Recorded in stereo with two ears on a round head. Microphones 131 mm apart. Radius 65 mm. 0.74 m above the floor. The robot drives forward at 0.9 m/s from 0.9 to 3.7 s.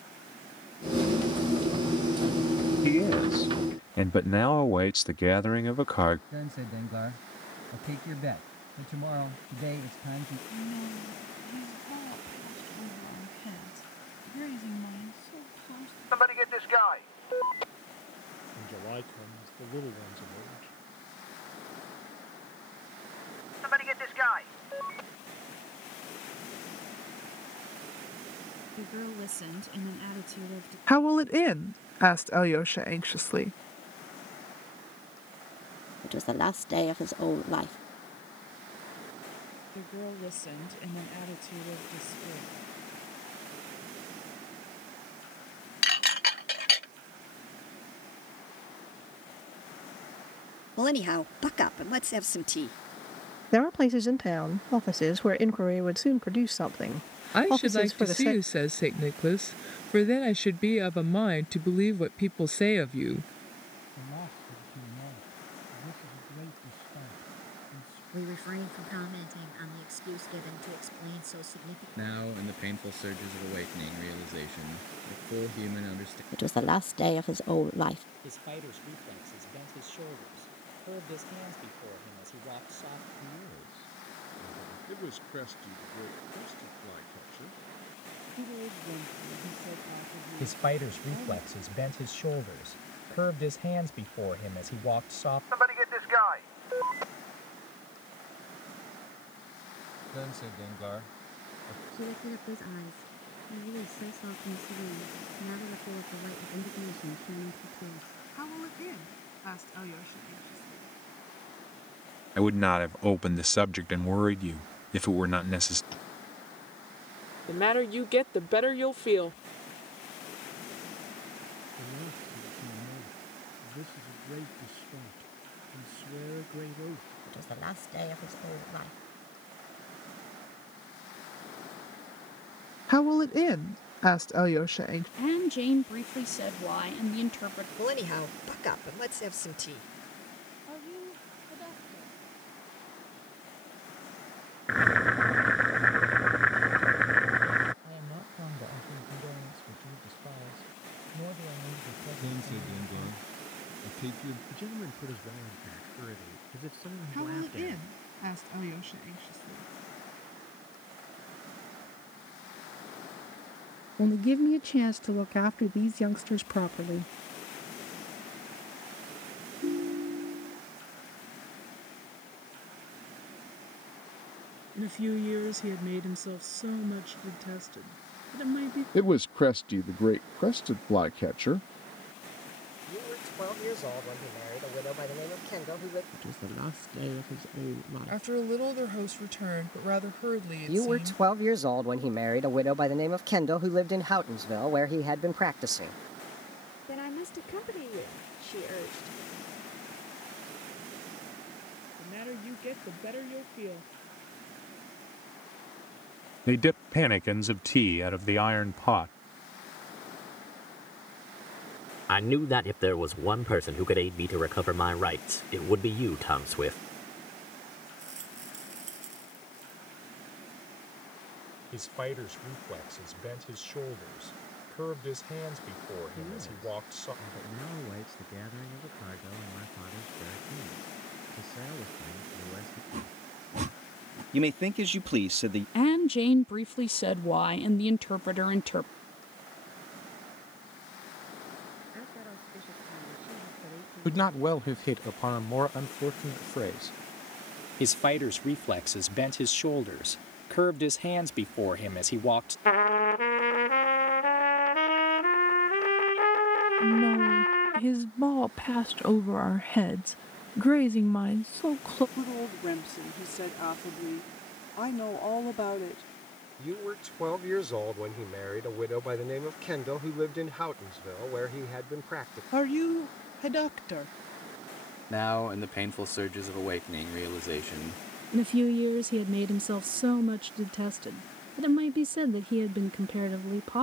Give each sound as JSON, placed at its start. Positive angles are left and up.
{"t": 2.8, "sound": "a man speaking", "side_deg": 20}
{"t": 6.3, "sound": "a man speaking", "side_deg": -85}
{"t": 10.5, "sound": "a woman speaking", "side_deg": 50}
{"t": 16.1, "sound": "a man speaking", "side_deg": 35}
{"t": 18.6, "sound": "a man speaking", "side_deg": 55}
{"t": 23.6, "sound": "a man speaking", "side_deg": 0}
{"t": 28.8, "sound": "a woman speaking", "side_deg": -50}
{"t": 30.9, "sound": "a woman speaking", "side_deg": 15}
{"t": 36.0, "sound": "a woman speaking", "side_deg": 40}
{"t": 39.7, "sound": "a woman speaking", "side_deg": 65}
{"t": 45.8, "sound": "dishes clattering", "side_deg": 75}
{"t": 50.8, "sound": "a woman speaking", "side_deg": 60}
{"t": 53.5, "sound": "a woman speaking", "side_deg": 0}
{"t": 57.3, "sound": "a woman speaking", "side_deg": 5}
{"t": 64.0, "sound": "a man speaking", "side_deg": 65}
{"t": 68.1, "sound": "a woman speaking", "side_deg": -85}
{"t": 72.0, "sound": "a man speaking", "side_deg": -85}
{"t": 76.3, "sound": "a woman speaking", "side_deg": 35}
{"t": 78.2, "sound": "a man speaking", "side_deg": -50}
{"t": 83.2, "sound": "a man speaking", "side_deg": 45}
{"t": 84.9, "sound": "a man speaking", "side_deg": 45}
{"t": 88.4, "sound": "a woman speaking", "side_deg": -55}
{"t": 90.4, "sound": "a man speaking", "side_deg": 65}
{"t": 95.5, "sound": "a man speaking", "side_deg": -20}
{"t": 100.1, "sound": "a man speaking", "side_deg": 5}
{"t": 101.9, "sound": "a woman speaking", "side_deg": 75}
{"t": 108.3, "sound": "a woman speaking", "side_deg": 20}
{"t": 112.4, "sound": "a man speaking", "side_deg": 5}
{"t": 115.9, "sound": "tapping", "side_deg": 35}
{"t": 117.5, "sound": "a woman speaking", "side_deg": 40}
{"t": 121.8, "sound": "a man speaking", "side_deg": -65}
{"t": 127.3, "sound": "a woman speaking", "side_deg": 80}
{"t": 132.9, "sound": "a woman speaking", "side_deg": 25}
{"t": 135.2, "sound": "a woman speaking", "side_deg": 45}
{"t": 137.8, "sound": "a woman speaking", "side_deg": 60}
{"t": 140.7, "sound": "a woman speaking", "side_deg": -5}
{"t": 144.7, "sound": "boiling", "side_deg": 0}
{"t": 147.8, "sound": "a woman speaking", "side_deg": -40}
{"t": 152.2, "sound": "a man speaking", "side_deg": -50}
{"t": 154.5, "sound": "a man speaking", "side_deg": -10}
{"t": 157.1, "sound": "a woman speaking", "side_deg": -55}
{"t": 164.0, "sound": "a woman speaking", "side_deg": 60}
{"t": 169.6, "sound": "a ringtone", "side_deg": -55}
{"t": 174.8, "sound": "a woman speaking", "side_deg": -50}
{"t": 178.9, "sound": "a man speaking", "side_deg": 35}
{"t": 182.9, "sound": "a man speaking", "side_deg": 25}
{"t": 186.1, "sound": "a woman speaking", "side_deg": -35}
{"t": 188.1, "sound": "a woman speaking", "side_deg": -60}
{"t": 190.7, "sound": "a man speaking", "side_deg": -25}
{"t": 196.9, "sound": "a woman speaking", "side_deg": 65}
{"t": 202.0, "sound": "a woman speaking", "side_deg": -45}
{"t": 206.5, "sound": "a man speaking", "side_deg": 20}
{"t": 212.1, "sound": "a man speaking", "side_deg": 15}
{"t": 218.0, "sound": "a rattle", "side_deg": -50}
{"t": 221.7, "sound": "a man speaking", "side_deg": -5}
{"t": 226.2, "sound": "a man speaking", "side_deg": 5}
{"t": 232.9, "sound": "a whoosh", "side_deg": -50}
{"t": 234.3, "sound": "a man speaking", "side_deg": -45}
{"t": 235.8, "sound": "a woman speaking", "side_deg": 40}
{"t": 241.9, "sound": "a woman speaking", "side_deg": -10}
{"t": 244.1, "sound": "a man speaking", "side_deg": 25}
{"t": 247.8, "sound": "a man speaking", "side_deg": 50}
{"t": 252.7, "sound": "a trumpet", "side_deg": 55}
{"t": 256.8, "sound": "a woman speaking", "side_deg": 10}
{"t": 262.2, "sound": "a woman speaking", "side_deg": 40}
{"t": 266.6, "sound": "a man speaking", "side_deg": -5}
{"t": 272.5, "sound": "a woman speaking", "side_deg": 50}
{"t": 275.1, "sound": "a man speaking", "side_deg": 15}
{"t": 278.3, "sound": "a woman speaking", "side_deg": -35}